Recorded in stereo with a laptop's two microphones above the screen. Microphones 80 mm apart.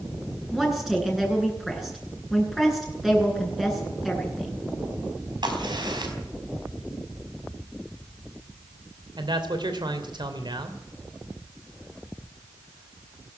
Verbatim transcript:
Once taken, they will be pressed. When pressed, they will confess everything. And that's what you're trying to tell me now?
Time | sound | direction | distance
0.5 | a woman speaking | 5° right (ahead or behind) | 10 m
5.4 | a crack | 65° right (ahead or behind) | 4.5 m
9.2 | a man speaking | 65° right (ahead or behind) | 3 m